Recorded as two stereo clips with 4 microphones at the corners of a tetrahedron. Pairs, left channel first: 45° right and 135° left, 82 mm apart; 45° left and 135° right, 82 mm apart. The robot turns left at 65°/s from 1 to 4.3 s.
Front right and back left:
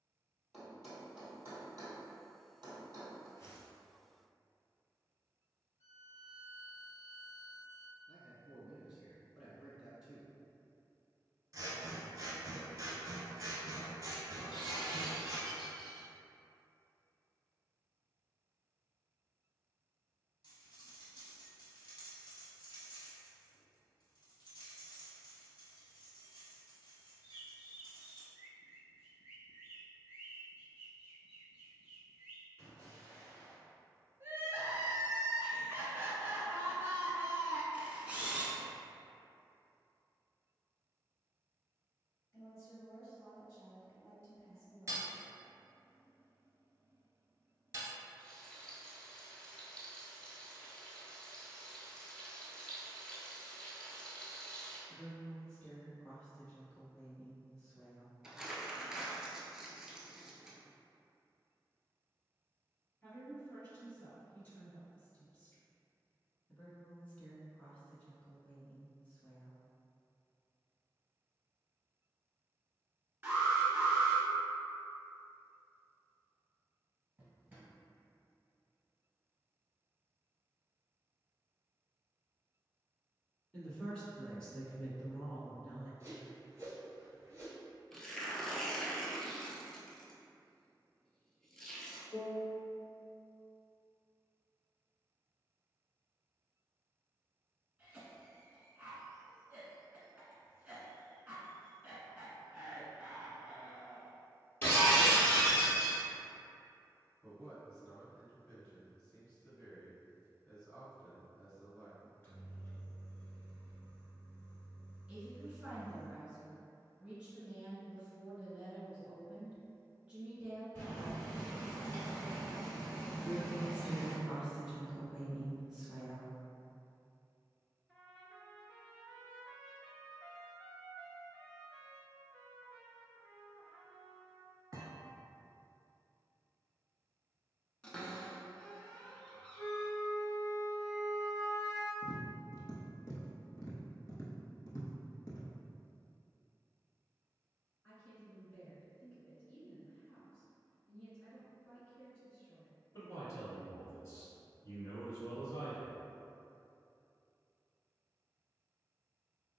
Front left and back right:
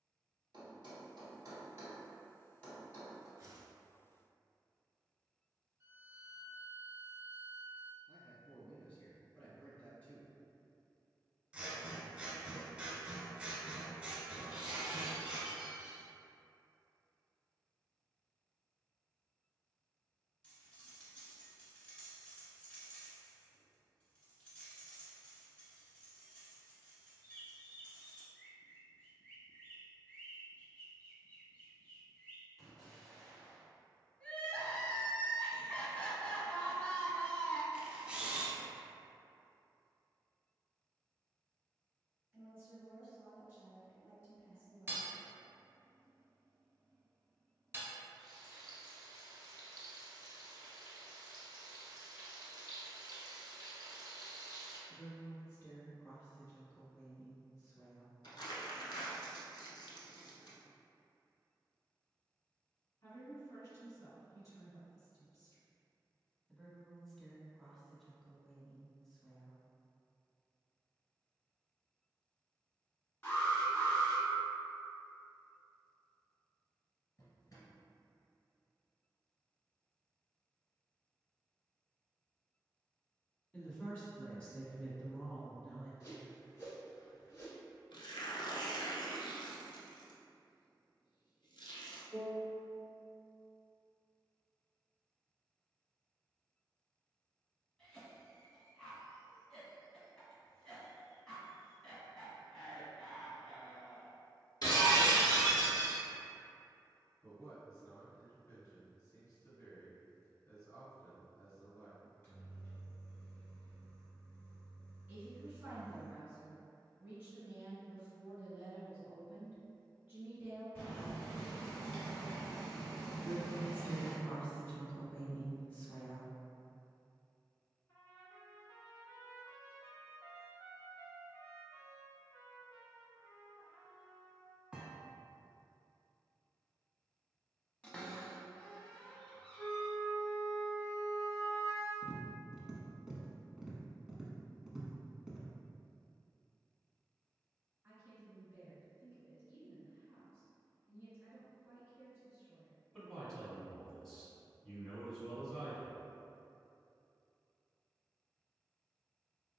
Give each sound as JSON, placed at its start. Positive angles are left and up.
{"t": 0.5, "sound": "a thud", "azimuth_deg": -135, "distance_m": 1.6}
{"t": 3.4, "sound": "a whoosh", "azimuth_deg": -90, "distance_m": 0.5}
{"t": 5.8, "sound": "a violin", "azimuth_deg": -90, "distance_m": 0.7}
{"t": 8.1, "sound": "a man speaking", "azimuth_deg": 70, "distance_m": 1.2}
{"t": 11.5, "sound": "scissors", "azimuth_deg": 155, "distance_m": 0.6}
{"t": 14.5, "sound": "breaking glass", "azimuth_deg": -60, "distance_m": 1.0}
{"t": 20.4, "sound": "cutlery clinking", "azimuth_deg": -30, "distance_m": 1.2}
{"t": 27.2, "sound": "a bird", "azimuth_deg": 90, "distance_m": 1.0}
{"t": 32.6, "sound": "an explosion", "azimuth_deg": -45, "distance_m": 1.7}
{"t": 34.2, "sound": "crying", "azimuth_deg": 105, "distance_m": 0.5}
{"t": 37.7, "sound": "a camera shutter", "azimuth_deg": 170, "distance_m": 0.5}
{"t": 42.3, "sound": "a woman speaking", "azimuth_deg": -70, "distance_m": 2.0}
{"t": 44.9, "sound": "hammering", "azimuth_deg": 175, "distance_m": 0.7}
{"t": 48.2, "sound": "frying", "azimuth_deg": -120, "distance_m": 0.9}
{"t": 54.9, "sound": "a woman speaking", "azimuth_deg": 20, "distance_m": 1.3}
{"t": 58.2, "sound": "crumpling", "azimuth_deg": 55, "distance_m": 0.6}
{"t": 63.0, "sound": "a woman speaking", "azimuth_deg": 25, "distance_m": 1.8}
{"t": 66.5, "sound": "a woman speaking", "azimuth_deg": -35, "distance_m": 1.1}
{"t": 73.2, "sound": "an alarm", "azimuth_deg": 85, "distance_m": 1.5}
{"t": 77.2, "sound": "a drawer", "azimuth_deg": 70, "distance_m": 1.5}
{"t": 83.5, "sound": "a woman speaking", "azimuth_deg": 15, "distance_m": 1.0}
{"t": 86.0, "sound": "a whoosh", "azimuth_deg": 90, "distance_m": 0.9}
{"t": 87.9, "sound": "tearing paper", "azimuth_deg": 40, "distance_m": 0.5}
{"t": 92.1, "sound": "a piano", "azimuth_deg": -40, "distance_m": 0.9}
{"t": 97.8, "sound": "a cough", "azimuth_deg": 110, "distance_m": 1.5}
{"t": 104.6, "sound": "breaking glass", "azimuth_deg": 15, "distance_m": 1.3}
{"t": 107.2, "sound": "a man speaking", "azimuth_deg": 25, "distance_m": 1.8}
{"t": 112.0, "sound": "a microwave", "azimuth_deg": 0, "distance_m": 1.3}
{"t": 115.1, "sound": "a woman speaking", "azimuth_deg": -160, "distance_m": 1.7}
{"t": 120.8, "sound": "boiling", "azimuth_deg": 0, "distance_m": 1.8}
{"t": 123.2, "sound": "a woman speaking", "azimuth_deg": 65, "distance_m": 1.3}
{"t": 127.9, "sound": "a trumpet", "azimuth_deg": 40, "distance_m": 0.9}
{"t": 134.7, "sound": "a thud", "azimuth_deg": 155, "distance_m": 0.7}
{"t": 137.8, "sound": "a cupboard door", "azimuth_deg": 5, "distance_m": 0.6}
{"t": 139.6, "sound": "a flute", "azimuth_deg": -10, "distance_m": 0.7}
{"t": 142.0, "sound": "tapping", "azimuth_deg": -55, "distance_m": 0.6}
{"t": 147.8, "sound": "a woman speaking", "azimuth_deg": -110, "distance_m": 1.8}
{"t": 152.9, "sound": "a man speaking", "azimuth_deg": -30, "distance_m": 1.2}